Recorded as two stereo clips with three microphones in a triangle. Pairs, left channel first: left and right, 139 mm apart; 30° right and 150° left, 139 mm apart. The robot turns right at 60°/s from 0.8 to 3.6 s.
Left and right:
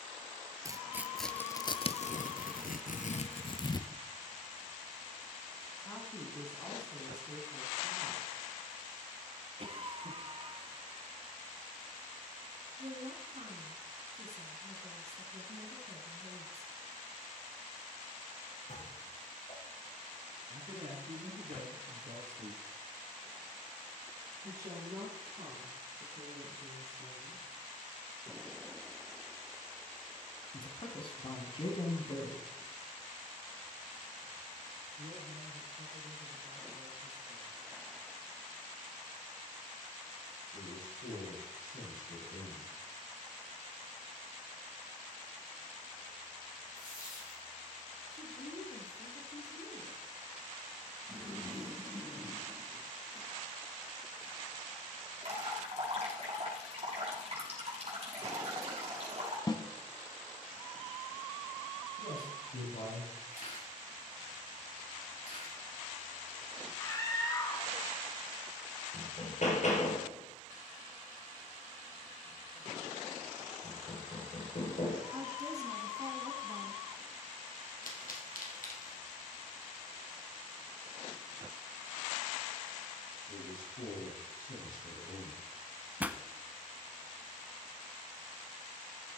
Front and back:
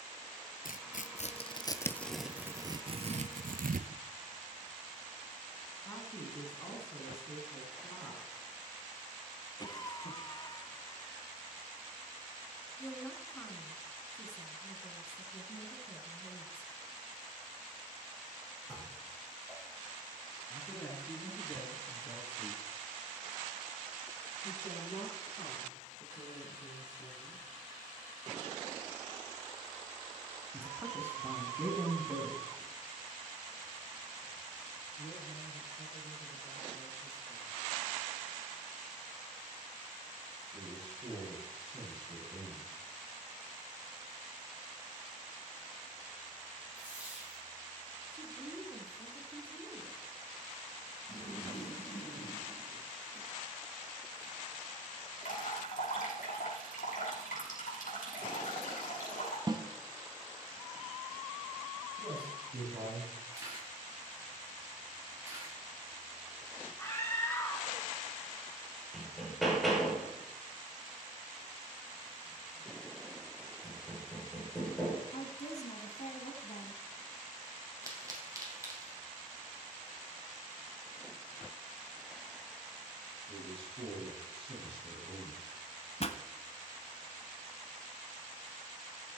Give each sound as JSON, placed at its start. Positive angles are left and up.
{"t": 0.7, "sound": "tearing paper", "azimuth_deg": -25, "distance_m": 0.5}
{"t": 5.8, "sound": "a woman speaking", "azimuth_deg": 35, "distance_m": 2.0}
{"t": 9.6, "sound": "a cough", "azimuth_deg": -75, "distance_m": 1.5}
{"t": 12.8, "sound": "a woman speaking", "azimuth_deg": -100, "distance_m": 2.0}
{"t": 18.7, "sound": "dishes clattering", "azimuth_deg": 60, "distance_m": 7.5}
{"t": 20.5, "sound": "a man speaking", "azimuth_deg": -100, "distance_m": 3.0}
{"t": 24.4, "sound": "a woman speaking", "azimuth_deg": -60, "distance_m": 3.5}
{"t": 30.5, "sound": "a man speaking", "azimuth_deg": 85, "distance_m": 1.9}
{"t": 35.0, "sound": "a man speaking", "azimuth_deg": -70, "distance_m": 2.5}
{"t": 40.5, "sound": "a man speaking", "azimuth_deg": 95, "distance_m": 7.5}
{"t": 46.8, "sound": "a dropped coin", "azimuth_deg": 70, "distance_m": 7.0}
{"t": 48.1, "sound": "a woman speaking", "azimuth_deg": 75, "distance_m": 2.5}
{"t": 51.1, "sound": "a zipper", "azimuth_deg": 25, "distance_m": 4.0}
{"t": 55.2, "sound": "dripping", "azimuth_deg": -50, "distance_m": 5.5}
{"t": 59.5, "sound": "a snare drum", "azimuth_deg": 120, "distance_m": 1.0}
{"t": 62.0, "sound": "a man speaking", "azimuth_deg": 100, "distance_m": 6.5}
{"t": 63.3, "sound": "a camera shutter", "azimuth_deg": 85, "distance_m": 7.0}
{"t": 66.8, "sound": "a scream", "azimuth_deg": 35, "distance_m": 2.0}
{"t": 68.9, "sound": "hammering", "azimuth_deg": 60, "distance_m": 3.0}
{"t": 75.1, "sound": "a woman speaking", "azimuth_deg": -35, "distance_m": 1.5}
{"t": 77.8, "sound": "a pop", "azimuth_deg": 85, "distance_m": 3.5}
{"t": 83.3, "sound": "a man speaking", "azimuth_deg": 100, "distance_m": 6.0}
{"t": 86.0, "sound": "a pop", "azimuth_deg": -15, "distance_m": 0.7}